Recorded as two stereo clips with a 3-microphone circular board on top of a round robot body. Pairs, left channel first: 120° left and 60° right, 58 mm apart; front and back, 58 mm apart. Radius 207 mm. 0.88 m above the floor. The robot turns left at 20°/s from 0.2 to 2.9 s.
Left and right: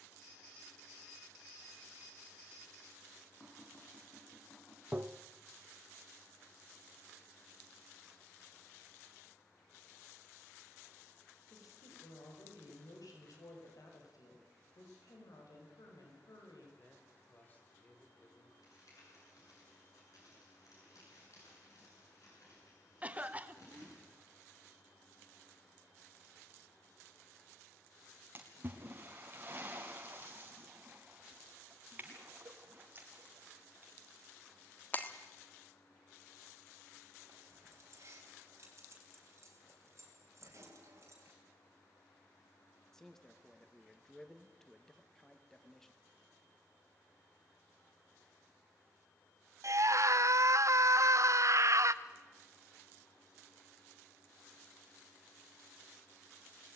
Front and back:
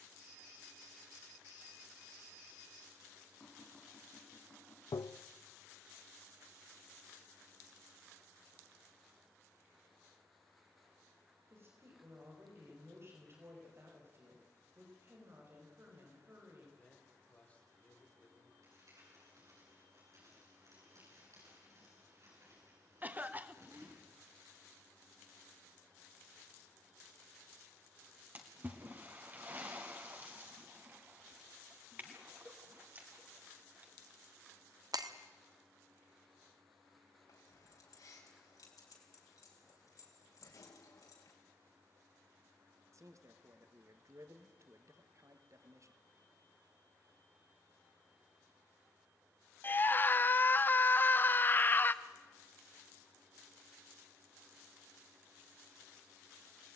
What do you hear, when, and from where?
3.4 s tapping: 75° left, 8 m
4.9 s tapping: straight ahead, 0.6 m
11.5 s a woman speaking: 130° left, 5.5 m
16.8 s a man speaking: 65° left, 5.5 m
18.6 s crumpling: 145° left, 9.5 m
23.0 s a cough: 125° right, 1.7 m
28.4 s a splash: 120° right, 1.3 m
34.9 s breaking glass: straight behind, 1.4 m
37.3 s keys jangling: 20° right, 4 m
42.9 s a man speaking: 160° right, 1.9 m
49.6 s a scream: 50° right, 1.3 m